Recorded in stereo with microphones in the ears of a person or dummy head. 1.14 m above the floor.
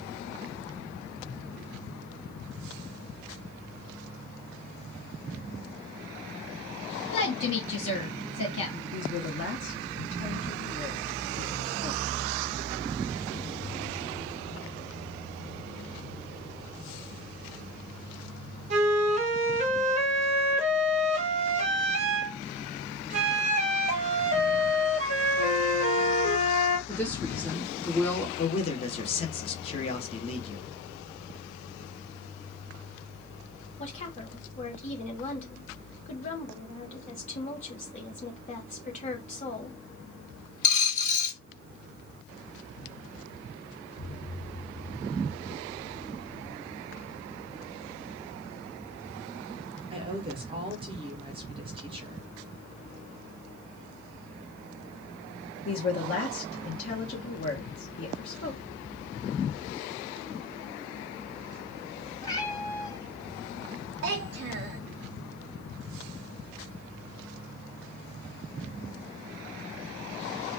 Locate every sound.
7.1 s a woman speaking: 35° left (ahead or behind), 1.4 m
8.9 s a woman speaking: 65° left (ahead or behind), 1.6 m
13.3 s an explosion: 30° left (ahead or behind), 0.7 m
18.7 s a flute: 40° right (ahead or behind), 0.6 m
25.4 s a flute: 50° left (ahead or behind), 1.0 m
26.9 s a woman speaking: 5° left (ahead or behind), 0.6 m
28.4 s a man speaking: 30° left (ahead or behind), 0.7 m
33.8 s a woman speaking: 40° left (ahead or behind), 0.8 m
40.6 s a dropped coin: 50° left (ahead or behind), 1.4 m
44.0 s an explosion: 40° left (ahead or behind), 1.4 m
49.9 s a woman speaking: 25° right (ahead or behind), 0.6 m
55.6 s a woman speaking: 55° left (ahead or behind), 0.7 m
62.2 s a cat meowing: 20° left (ahead or behind), 0.9 m
64.0 s a child speaking: 65° right (ahead or behind), 0.6 m